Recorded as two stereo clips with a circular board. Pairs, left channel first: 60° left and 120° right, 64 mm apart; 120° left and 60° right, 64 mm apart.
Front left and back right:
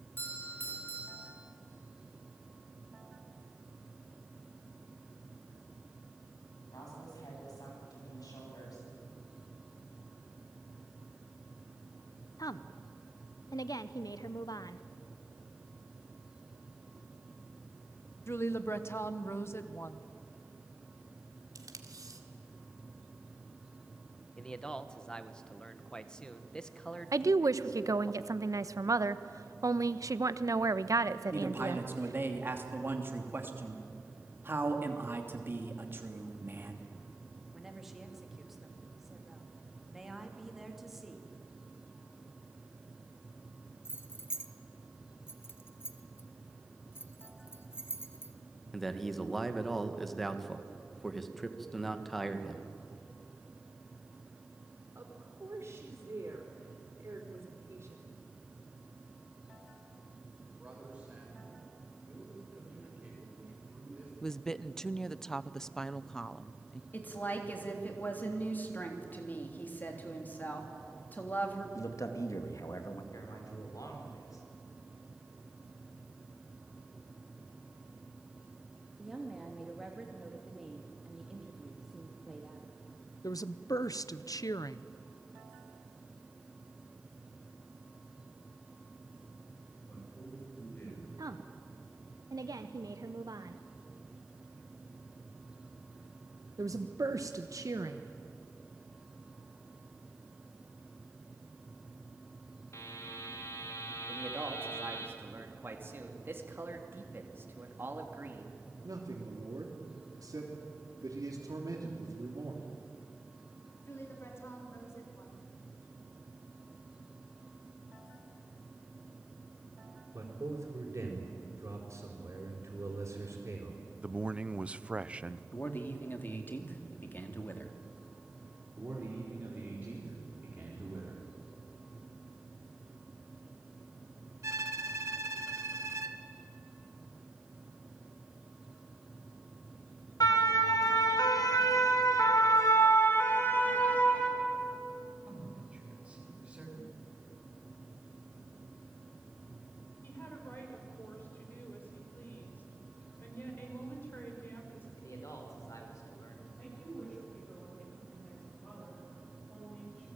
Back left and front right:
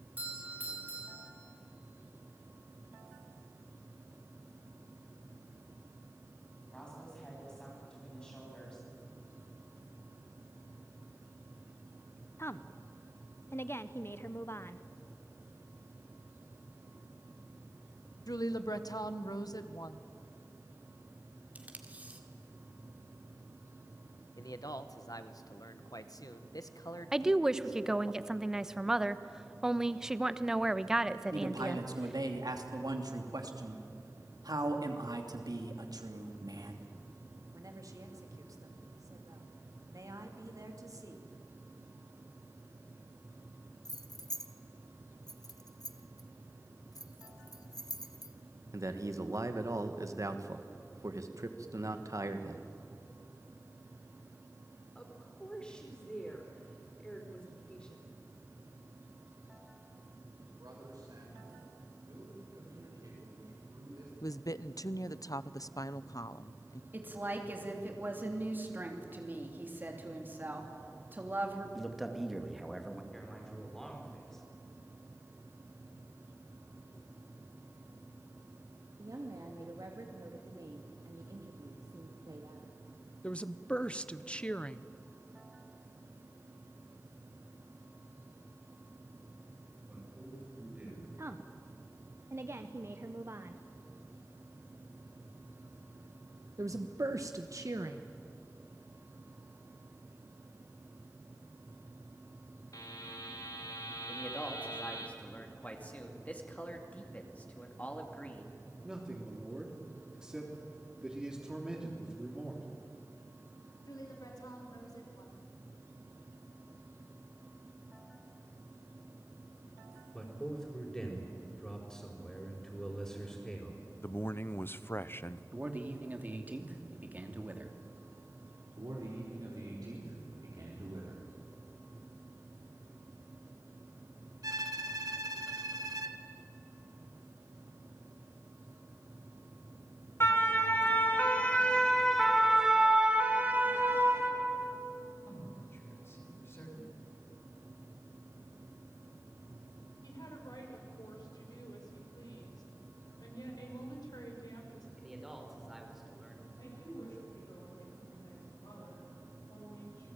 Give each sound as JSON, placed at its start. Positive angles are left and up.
{"t": 0.2, "sound": "a doorbell", "azimuth_deg": 5, "distance_m": 6.0}
{"t": 6.7, "sound": "a woman speaking", "azimuth_deg": 40, "distance_m": 9.5}
{"t": 12.4, "sound": "a woman speaking", "azimuth_deg": 70, "distance_m": 0.8}
{"t": 18.3, "sound": "a woman speaking", "azimuth_deg": 105, "distance_m": 1.4}
{"t": 21.6, "sound": "tape being pulled", "azimuth_deg": -125, "distance_m": 2.0}
{"t": 24.4, "sound": "a man speaking", "azimuth_deg": 135, "distance_m": 1.5}
{"t": 27.1, "sound": "a woman speaking", "azimuth_deg": -140, "distance_m": 0.9}
{"t": 31.3, "sound": "a man speaking", "azimuth_deg": -65, "distance_m": 2.5}
{"t": 37.5, "sound": "a woman speaking", "azimuth_deg": -35, "distance_m": 3.0}
{"t": 43.9, "sound": "keys jangling", "azimuth_deg": 110, "distance_m": 1.4}
{"t": 48.7, "sound": "a man speaking", "azimuth_deg": -25, "distance_m": 1.8}
{"t": 55.0, "sound": "a woman speaking", "azimuth_deg": -165, "distance_m": 4.5}
{"t": 60.6, "sound": "a man speaking", "azimuth_deg": -50, "distance_m": 7.5}
{"t": 64.2, "sound": "a woman speaking", "azimuth_deg": 140, "distance_m": 0.8}
{"t": 66.9, "sound": "a woman speaking", "azimuth_deg": 0, "distance_m": 3.0}
{"t": 71.8, "sound": "a man speaking", "azimuth_deg": 30, "distance_m": 2.5}
{"t": 73.1, "sound": "a man speaking", "azimuth_deg": 35, "distance_m": 5.0}
{"t": 79.0, "sound": "a woman speaking", "azimuth_deg": -35, "distance_m": 2.0}
{"t": 83.2, "sound": "a woman speaking", "azimuth_deg": 45, "distance_m": 0.8}
{"t": 89.9, "sound": "a man speaking", "azimuth_deg": 5, "distance_m": 8.5}
{"t": 91.2, "sound": "a woman speaking", "azimuth_deg": -105, "distance_m": 1.0}
{"t": 96.6, "sound": "a woman speaking", "azimuth_deg": -90, "distance_m": 1.1}
{"t": 102.7, "sound": "a buzzer", "azimuth_deg": 95, "distance_m": 2.5}
{"t": 104.1, "sound": "a man speaking", "azimuth_deg": -175, "distance_m": 2.5}
{"t": 108.8, "sound": "a man speaking", "azimuth_deg": -140, "distance_m": 3.0}
{"t": 113.8, "sound": "a woman speaking", "azimuth_deg": 105, "distance_m": 3.5}
{"t": 120.1, "sound": "a man speaking", "azimuth_deg": -160, "distance_m": 4.5}
{"t": 124.0, "sound": "a man speaking", "azimuth_deg": 170, "distance_m": 0.7}
{"t": 125.5, "sound": "a man speaking", "azimuth_deg": 5, "distance_m": 2.5}
{"t": 128.8, "sound": "a man speaking", "azimuth_deg": -60, "distance_m": 4.5}
{"t": 134.4, "sound": "a violin", "azimuth_deg": -85, "distance_m": 1.7}
{"t": 140.2, "sound": "a siren", "azimuth_deg": 70, "distance_m": 3.0}
{"t": 145.3, "sound": "a man speaking", "azimuth_deg": 170, "distance_m": 6.5}
{"t": 150.0, "sound": "a woman speaking", "azimuth_deg": 115, "distance_m": 5.0}
{"t": 155.0, "sound": "a man speaking", "azimuth_deg": 25, "distance_m": 4.5}
{"t": 156.6, "sound": "a woman speaking", "azimuth_deg": 120, "distance_m": 9.5}